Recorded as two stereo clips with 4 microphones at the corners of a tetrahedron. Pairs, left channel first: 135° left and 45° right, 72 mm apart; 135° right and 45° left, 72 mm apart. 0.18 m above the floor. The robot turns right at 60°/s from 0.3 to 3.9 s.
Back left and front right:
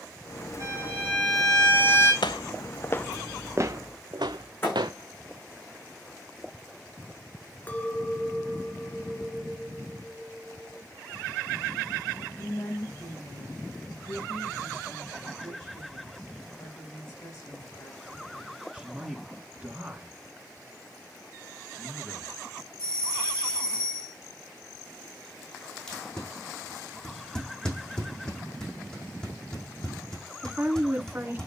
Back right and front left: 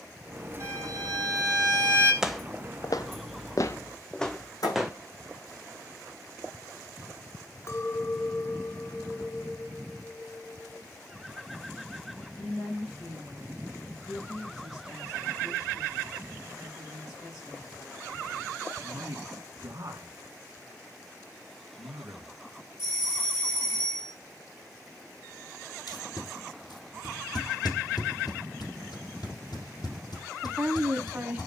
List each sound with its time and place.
0.6 s a violin: 5° right, 5 m; by 2.1 s 85° left, 5 m
2.2 s footsteps: 125° left, 0.9 m; by 4.9 s 40° right, 1.1 m
4.6 s a thud: 165° right, 5 m
7.7 s a clink: 165° right, 1.5 m
12.2 s a woman speaking: straight behind, 7 m
18.7 s a man speaking: 20° left, 2 m
22.8 s a doorbell: 175° left, 7 m
25.9 s tape being pulled: 150° right, 4 m
30.4 s a woman speaking: 10° right, 1.8 m